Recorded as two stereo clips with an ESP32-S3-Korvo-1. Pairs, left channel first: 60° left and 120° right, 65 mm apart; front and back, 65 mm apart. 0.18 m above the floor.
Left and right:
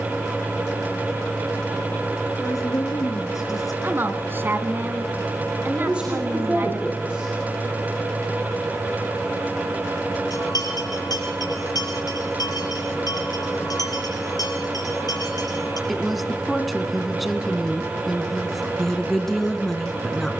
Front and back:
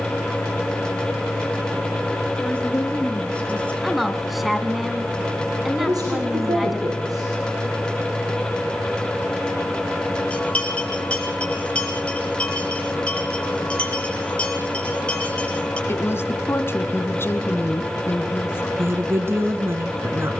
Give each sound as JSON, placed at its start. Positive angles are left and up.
{"t": 2.4, "sound": "a woman speaking", "azimuth_deg": 70, "distance_m": 3.0}
{"t": 3.8, "sound": "a woman speaking", "azimuth_deg": -90, "distance_m": 2.0}
{"t": 5.8, "sound": "a woman speaking", "azimuth_deg": 165, "distance_m": 5.5}
{"t": 10.3, "sound": "a bell", "azimuth_deg": 70, "distance_m": 4.5}
{"t": 15.9, "sound": "a woman speaking", "azimuth_deg": -30, "distance_m": 1.7}
{"t": 18.8, "sound": "a woman speaking", "azimuth_deg": 145, "distance_m": 1.7}